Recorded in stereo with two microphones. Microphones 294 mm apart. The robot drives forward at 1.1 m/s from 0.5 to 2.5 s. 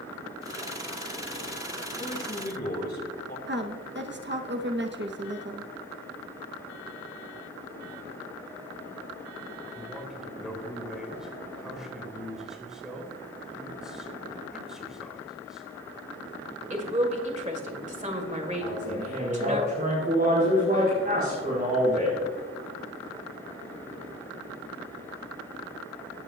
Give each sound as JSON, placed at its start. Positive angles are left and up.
{"t": 2.0, "sound": "a man speaking", "side_deg": 30, "distance_m": 2.5}
{"t": 3.5, "sound": "a woman speaking", "side_deg": -40, "distance_m": 0.6}
{"t": 9.8, "sound": "a man speaking", "side_deg": 0, "distance_m": 2.5}
{"t": 16.7, "sound": "a woman speaking", "side_deg": -25, "distance_m": 1.8}
{"t": 18.6, "sound": "a man speaking", "side_deg": -35, "distance_m": 5.0}